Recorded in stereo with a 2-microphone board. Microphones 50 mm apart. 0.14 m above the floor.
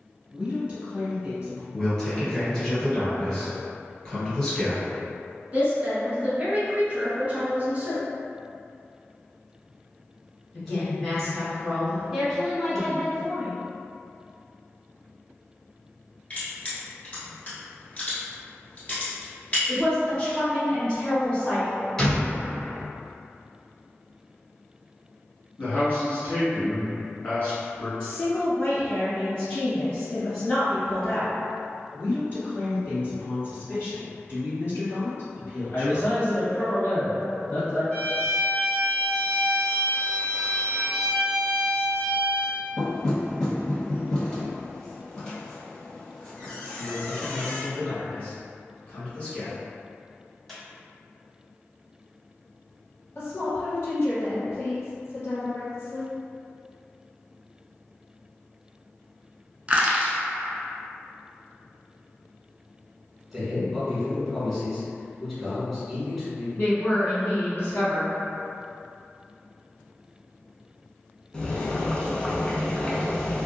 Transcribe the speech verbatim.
We'll take advantage of the darkness. Come to the scaffold. This then was the very creature of which I was in search. Again, Mascot crawled. They are killing my dead men for me. It was a charming and terrible sight. The house is taken. Ask for... Single white hair means genius. It must not be pulled out. We don't declare things upon suspicion, do we, Mister Gaunt? Appealed Charlie. I resign the affirmative. That I... We'll take advantage of the darkness. Come to the scaffold. A small pot of ginger, then, please, said Diamond recklessly. To him are given the promises which God was eager to be... They were indeed discovered.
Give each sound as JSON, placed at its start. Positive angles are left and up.
{"t": 0.3, "sound": "a woman speaking", "side_deg": -20, "distance_m": 1.2}
{"t": 1.7, "sound": "a man speaking", "side_deg": 15, "distance_m": 1.8}
{"t": 5.5, "sound": "a woman speaking", "side_deg": -30, "distance_m": 1.1}
{"t": 10.5, "sound": "a woman speaking", "side_deg": 10, "distance_m": 1.7}
{"t": 12.1, "sound": "a woman speaking", "side_deg": -5, "distance_m": 1.1}
{"t": 16.3, "sound": "crushing", "side_deg": 30, "distance_m": 1.2}
{"t": 19.7, "sound": "a woman speaking", "side_deg": 25, "distance_m": 1.4}
{"t": 22.0, "sound": "a door slam", "side_deg": 15, "distance_m": 1.7}
{"t": 25.6, "sound": "a man speaking", "side_deg": 30, "distance_m": 1.4}
{"t": 28.0, "sound": "a woman speaking", "side_deg": 25, "distance_m": 1.9}
{"t": 31.9, "sound": "a woman speaking", "side_deg": 40, "distance_m": 2.0}
{"t": 35.7, "sound": "a man speaking", "side_deg": 45, "distance_m": 1.9}
{"t": 37.9, "sound": "a violin", "side_deg": 25, "distance_m": 1.6}
{"t": 42.8, "sound": "knocking", "side_deg": 15, "distance_m": 1.9}
{"t": 46.8, "sound": "a man speaking", "side_deg": 30, "distance_m": 1.4}
{"t": 50.5, "sound": "a squeak", "side_deg": 5, "distance_m": 1.1}
{"t": 53.1, "sound": "a woman speaking", "side_deg": 50, "distance_m": 1.7}
{"t": 59.7, "sound": "crushing", "side_deg": -25, "distance_m": 0.5}
{"t": 63.3, "sound": "a man speaking", "side_deg": 0, "distance_m": 1.1}
{"t": 66.6, "sound": "a woman speaking", "side_deg": 40, "distance_m": 1.7}
{"t": 71.3, "sound": "boiling", "side_deg": 20, "distance_m": 0.5}